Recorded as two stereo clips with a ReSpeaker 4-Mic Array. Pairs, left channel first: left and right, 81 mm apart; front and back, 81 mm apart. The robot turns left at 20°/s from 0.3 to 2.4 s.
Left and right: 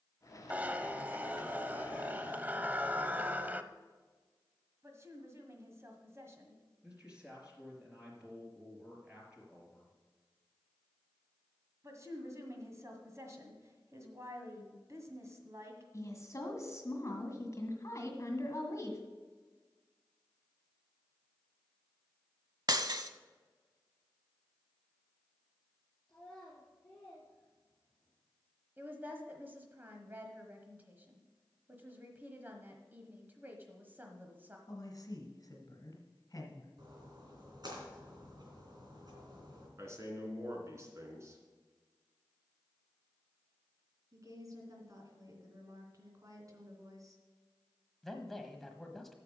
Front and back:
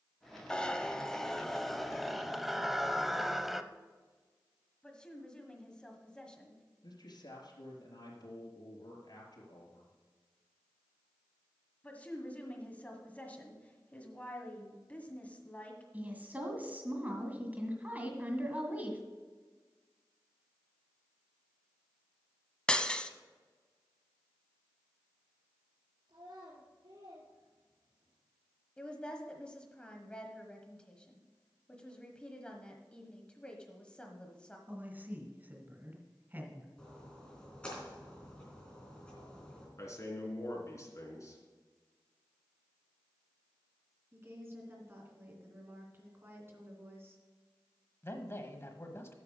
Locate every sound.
0.5 s a zipper: 60° right, 0.5 m; by 3.6 s 100° right, 0.5 m
4.8 s a woman speaking: 75° right, 1.5 m
6.8 s a man speaking: 10° right, 3.5 m
11.8 s a woman speaking: 65° right, 1.8 m
15.9 s a woman speaking: 120° left, 1.9 m
22.7 s breaking glass: 75° right, 0.6 m
26.1 s a child speaking: 170° left, 2.5 m
28.8 s a woman speaking: 60° right, 1.0 m
34.7 s a man speaking: 130° left, 1.7 m
36.8 s a splash: 75° right, 3.5 m
39.8 s a man speaking: 40° right, 2.5 m
44.1 s a woman speaking: 125° right, 2.5 m
48.0 s a man speaking: 5° left, 1.2 m